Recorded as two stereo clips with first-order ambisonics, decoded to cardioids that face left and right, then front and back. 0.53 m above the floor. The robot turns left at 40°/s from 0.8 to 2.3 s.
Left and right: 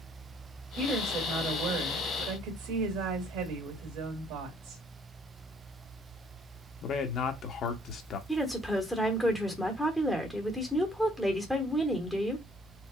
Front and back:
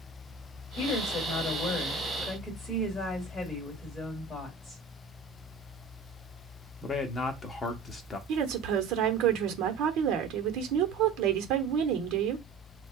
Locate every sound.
0.8 s a woman speaking: 25° right, 2 m; by 4.8 s 85° right, 2 m
6.8 s a man speaking: 65° left, 0.8 m
8.3 s a woman speaking: straight behind, 1.0 m